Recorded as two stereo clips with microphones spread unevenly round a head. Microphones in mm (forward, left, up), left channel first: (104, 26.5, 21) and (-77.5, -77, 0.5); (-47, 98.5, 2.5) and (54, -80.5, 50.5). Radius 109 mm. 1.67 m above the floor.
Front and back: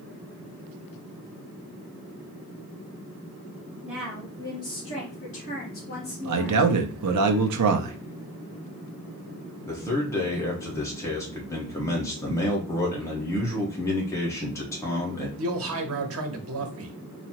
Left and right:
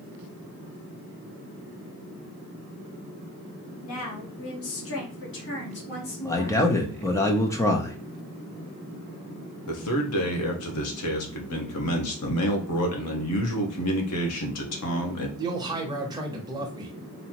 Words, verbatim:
Now, Rim's strength returns once more. I doubt it, but I will try. The third day after this task had been commenced, the mail brought an unusual communication to Tom and... The old highbrow tried to bluff me.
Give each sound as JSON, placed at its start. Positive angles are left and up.
{"t": 3.8, "sound": "a woman speaking", "azimuth_deg": 125, "distance_m": 0.9}
{"t": 6.2, "sound": "a man speaking", "azimuth_deg": -165, "distance_m": 0.7}
{"t": 9.7, "sound": "a man speaking", "azimuth_deg": 105, "distance_m": 1.1}
{"t": 15.4, "sound": "a man speaking", "azimuth_deg": -135, "distance_m": 1.0}